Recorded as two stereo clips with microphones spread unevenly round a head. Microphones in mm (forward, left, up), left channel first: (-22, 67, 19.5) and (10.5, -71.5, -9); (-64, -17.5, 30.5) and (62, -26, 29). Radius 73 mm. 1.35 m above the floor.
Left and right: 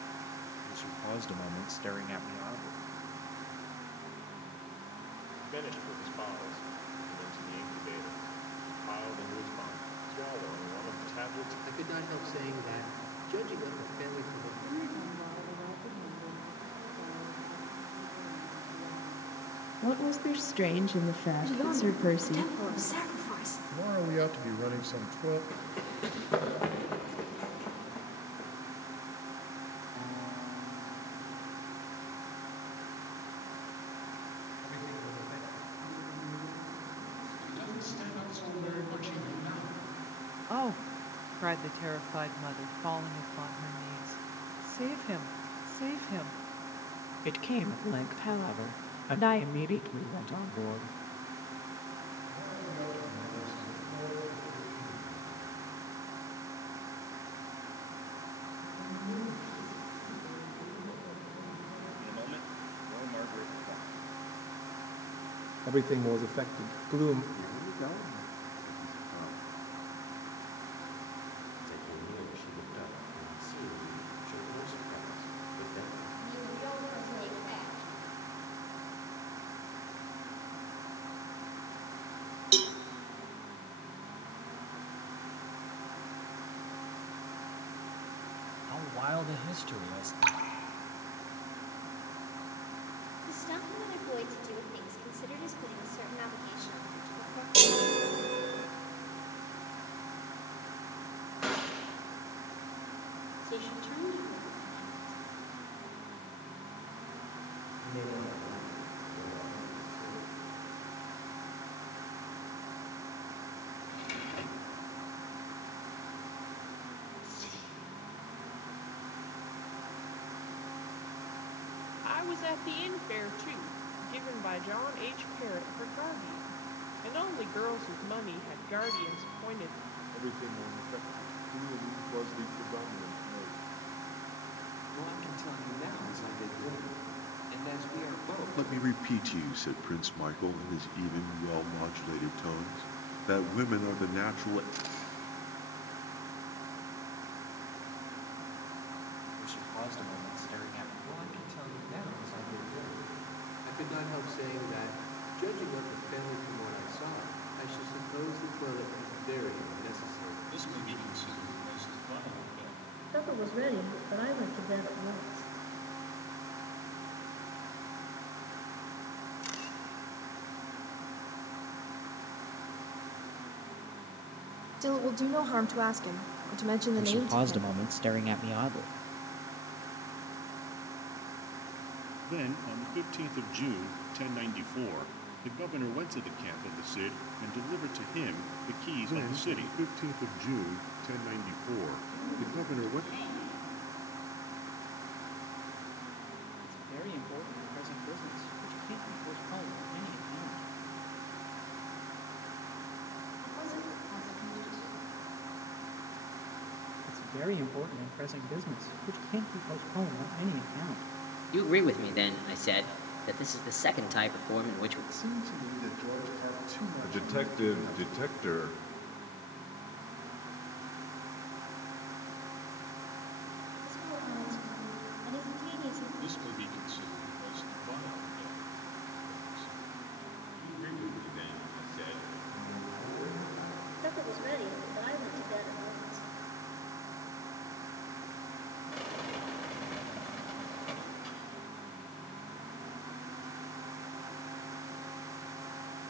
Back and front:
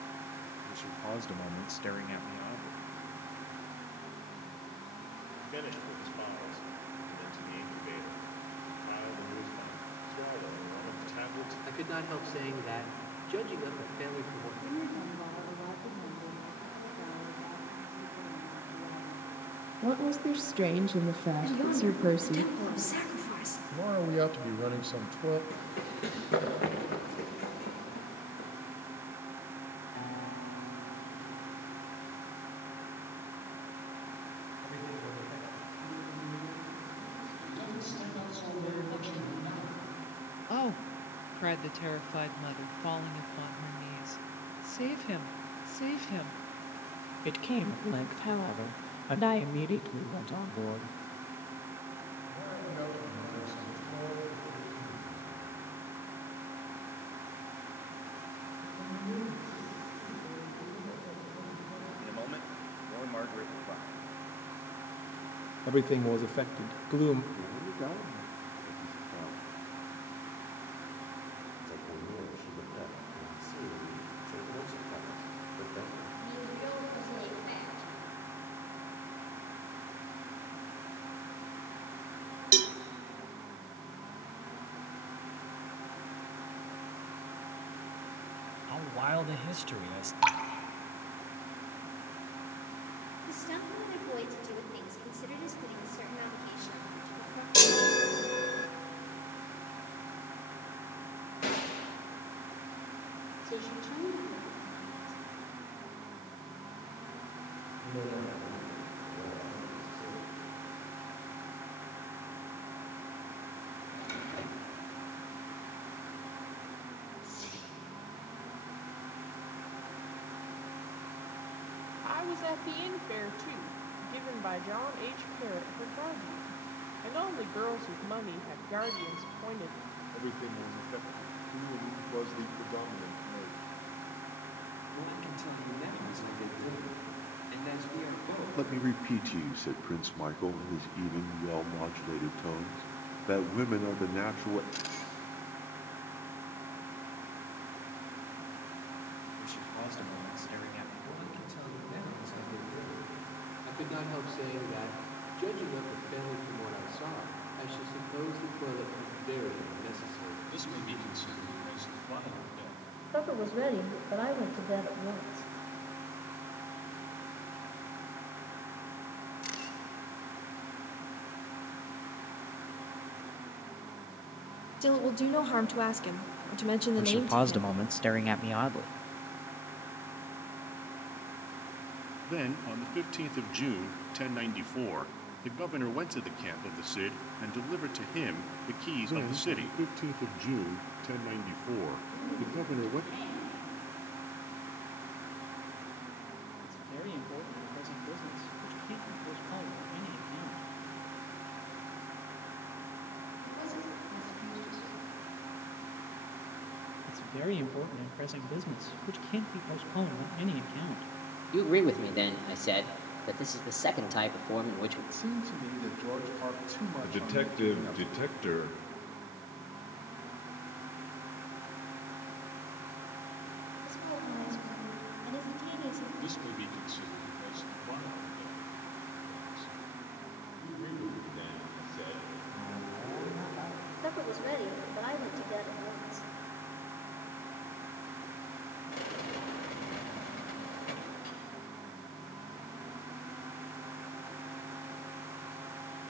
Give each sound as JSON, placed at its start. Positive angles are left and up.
{"t": 0.7, "sound": "a man speaking", "azimuth_deg": 80, "distance_m": 0.9}
{"t": 5.4, "sound": "a man speaking", "azimuth_deg": 165, "distance_m": 3.0}
{"t": 11.7, "sound": "a man speaking", "azimuth_deg": -105, "distance_m": 3.0}
{"t": 14.6, "sound": "a woman speaking", "azimuth_deg": -125, "distance_m": 3.0}
{"t": 19.8, "sound": "a woman speaking", "azimuth_deg": 55, "distance_m": 1.0}
{"t": 21.4, "sound": "a woman speaking", "azimuth_deg": 170, "distance_m": 4.0}
{"t": 23.7, "sound": "a man speaking", "azimuth_deg": -55, "distance_m": 0.9}
{"t": 25.5, "sound": "running footsteps", "azimuth_deg": 175, "distance_m": 7.5}
{"t": 29.9, "sound": "a guitar", "azimuth_deg": -150, "distance_m": 6.5}
{"t": 34.6, "sound": "a man speaking", "azimuth_deg": 100, "distance_m": 5.0}
{"t": 36.1, "sound": "a woman speaking", "azimuth_deg": 95, "distance_m": 10.0}
{"t": 37.5, "sound": "a man speaking", "azimuth_deg": 125, "distance_m": 6.5}
{"t": 40.5, "sound": "a woman speaking", "azimuth_deg": -155, "distance_m": 0.7}
{"t": 47.2, "sound": "a woman speaking", "azimuth_deg": 140, "distance_m": 0.7}
{"t": 52.3, "sound": "a man speaking", "azimuth_deg": -115, "distance_m": 6.5}
{"t": 58.6, "sound": "a woman speaking", "azimuth_deg": 115, "distance_m": 6.0}
{"t": 62.0, "sound": "a man speaking", "azimuth_deg": -110, "distance_m": 1.3}
{"t": 65.7, "sound": "a man speaking", "azimuth_deg": -135, "distance_m": 0.7}
{"t": 67.3, "sound": "a man speaking", "azimuth_deg": 105, "distance_m": 1.0}
{"t": 71.6, "sound": "a man speaking", "azimuth_deg": 105, "distance_m": 2.5}
{"t": 76.2, "sound": "a woman speaking", "azimuth_deg": 170, "distance_m": 8.0}
{"t": 82.5, "sound": "a cowbell", "azimuth_deg": -20, "distance_m": 0.7}
{"t": 88.7, "sound": "a man speaking", "azimuth_deg": -30, "distance_m": 0.8}
{"t": 90.2, "sound": "dripping", "azimuth_deg": -85, "distance_m": 4.0}
{"t": 93.3, "sound": "a woman speaking", "azimuth_deg": 145, "distance_m": 4.0}
{"t": 97.5, "sound": "a chime", "azimuth_deg": -130, "distance_m": 1.7}
{"t": 101.4, "sound": "a gunshot", "azimuth_deg": -165, "distance_m": 2.0}
{"t": 103.5, "sound": "a woman speaking", "azimuth_deg": 115, "distance_m": 5.0}
{"t": 107.8, "sound": "a man speaking", "azimuth_deg": 120, "distance_m": 6.5}
{"t": 113.9, "sound": "a drawer", "azimuth_deg": 105, "distance_m": 3.5}
{"t": 117.2, "sound": "whispering", "azimuth_deg": 125, "distance_m": 4.0}
{"t": 122.0, "sound": "a woman speaking", "azimuth_deg": 65, "distance_m": 0.8}
{"t": 128.8, "sound": "a violin", "azimuth_deg": 95, "distance_m": 6.0}
{"t": 130.1, "sound": "a man speaking", "azimuth_deg": -130, "distance_m": 1.5}
{"t": 134.9, "sound": "a man speaking", "azimuth_deg": 145, "distance_m": 4.0}
{"t": 138.6, "sound": "a man speaking", "azimuth_deg": 100, "distance_m": 0.7}
{"t": 144.7, "sound": "a camera shutter", "azimuth_deg": -150, "distance_m": 6.5}
{"t": 149.4, "sound": "a man speaking", "azimuth_deg": 155, "distance_m": 3.0}
{"t": 151.1, "sound": "a man speaking", "azimuth_deg": -175, "distance_m": 6.0}
{"t": 153.7, "sound": "a man speaking", "azimuth_deg": 120, "distance_m": 3.5}
{"t": 160.5, "sound": "a man speaking", "azimuth_deg": -130, "distance_m": 6.0}
{"t": 163.1, "sound": "a woman speaking", "azimuth_deg": -75, "distance_m": 1.6}
{"t": 169.4, "sound": "a camera shutter", "azimuth_deg": 175, "distance_m": 4.5}
{"t": 174.8, "sound": "a woman speaking", "azimuth_deg": -135, "distance_m": 1.2}
{"t": 177.0, "sound": "a man speaking", "azimuth_deg": -100, "distance_m": 0.5}
{"t": 182.3, "sound": "a man speaking", "azimuth_deg": -85, "distance_m": 0.7}
{"t": 189.1, "sound": "a man speaking", "azimuth_deg": -50, "distance_m": 0.5}
{"t": 192.0, "sound": "a woman speaking", "azimuth_deg": 125, "distance_m": 5.5}
{"t": 196.6, "sound": "a man speaking", "azimuth_deg": 135, "distance_m": 2.0}
{"t": 203.4, "sound": "a woman speaking", "azimuth_deg": 175, "distance_m": 8.5}
{"t": 207.1, "sound": "a man speaking", "azimuth_deg": -150, "distance_m": 1.1}
{"t": 211.5, "sound": "a man speaking", "azimuth_deg": 115, "distance_m": 1.0}
{"t": 215.1, "sound": "a man speaking", "azimuth_deg": -75, "distance_m": 2.0}
{"t": 217.0, "sound": "a man speaking", "azimuth_deg": 175, "distance_m": 1.2}
{"t": 223.8, "sound": "a woman speaking", "azimuth_deg": -135, "distance_m": 8.5}
{"t": 226.2, "sound": "a man speaking", "azimuth_deg": -130, "distance_m": 3.5}
{"t": 230.6, "sound": "a man speaking", "azimuth_deg": 120, "distance_m": 7.0}
{"t": 232.5, "sound": "a man speaking", "azimuth_deg": 105, "distance_m": 7.0}
{"t": 234.0, "sound": "a woman speaking", "azimuth_deg": -115, "distance_m": 3.5}
{"t": 238.9, "sound": "a rattle", "azimuth_deg": -170, "distance_m": 7.0}